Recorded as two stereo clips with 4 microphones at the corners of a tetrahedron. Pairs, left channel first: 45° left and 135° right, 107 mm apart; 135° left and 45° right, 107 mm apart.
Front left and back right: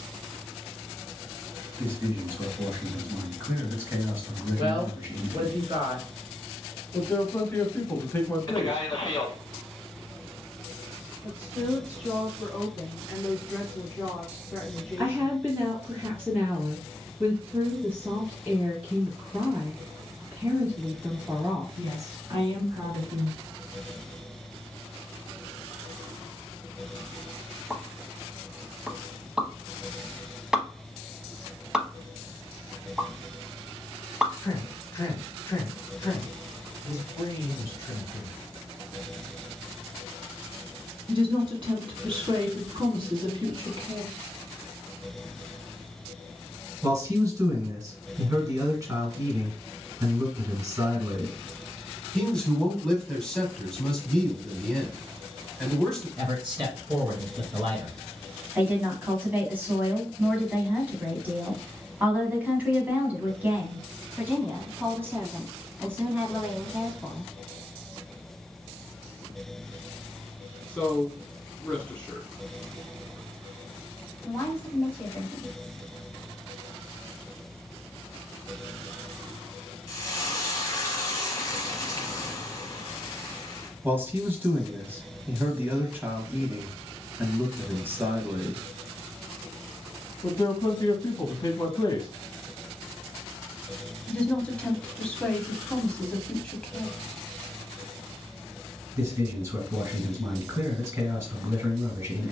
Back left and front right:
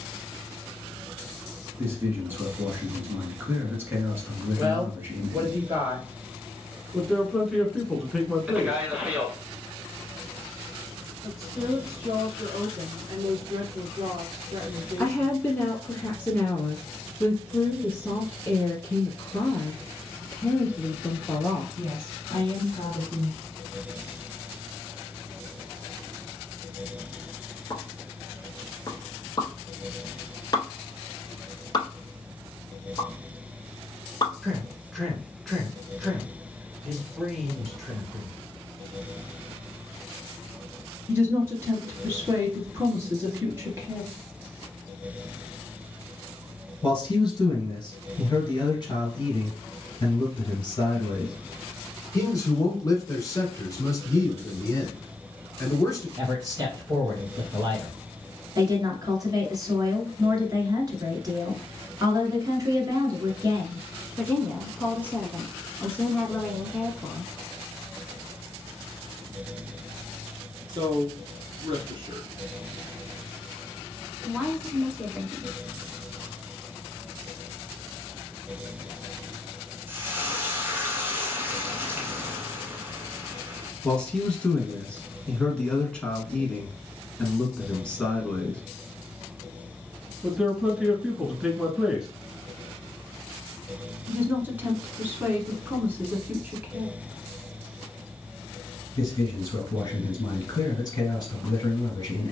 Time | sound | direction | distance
1.8 | a man speaking | 95° right | 1.5 m
4.6 | a woman speaking | 100° right | 2.5 m
6.9 | a man speaking | 50° left | 1.0 m
8.5 | a man speaking | 30° left | 1.3 m
11.2 | a woman speaking | 60° right | 1.5 m
15.0 | a woman speaking | straight behind | 1.4 m
21.8 | a woman speaking | 90° right | 2.5 m
27.7 | a pop | 145° left | 0.8 m
34.4 | a man speaking | 55° left | 1.2 m
41.1 | a woman speaking | 105° right | 2.5 m
46.8 | a man speaking | 170° left | 1.8 m
52.1 | a man speaking | 125° left | 1.5 m
56.2 | a man speaking | 100° right | 2.5 m
58.5 | a woman speaking | 70° right | 1.5 m
64.2 | a woman speaking | straight behind | 1.2 m
70.7 | a man speaking | 35° right | 2 m
74.2 | a woman speaking | 50° left | 1.0 m
79.9 | frying | 10° left | 1.5 m
83.8 | a man speaking | 165° right | 1.1 m
90.2 | a man speaking | 35° left | 1.3 m
94.1 | a woman speaking | 15° right | 1.0 m
99.0 | a man speaking | 170° left | 2 m